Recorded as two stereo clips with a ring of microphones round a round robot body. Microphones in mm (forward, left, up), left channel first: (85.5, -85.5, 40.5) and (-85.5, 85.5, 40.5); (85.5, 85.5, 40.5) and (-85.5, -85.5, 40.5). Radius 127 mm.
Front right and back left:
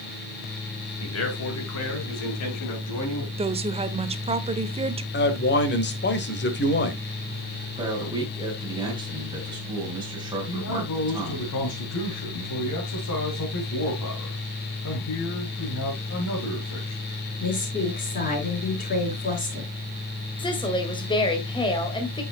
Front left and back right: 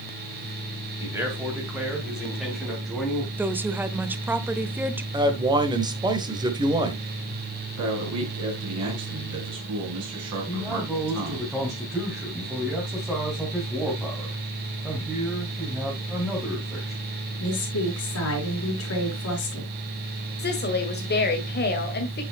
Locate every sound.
1.0 s a man speaking: 55° right, 2.5 m; by 3.3 s 40° right, 3.5 m
3.4 s a woman speaking: 155° left, 0.9 m
5.1 s a man speaking: 65° right, 1.7 m
7.8 s a man speaking: 155° right, 3 m
10.5 s a man speaking: 45° right, 2.5 m
17.4 s a woman speaking: 10° left, 3.5 m
20.4 s a woman speaking: 20° left, 1.9 m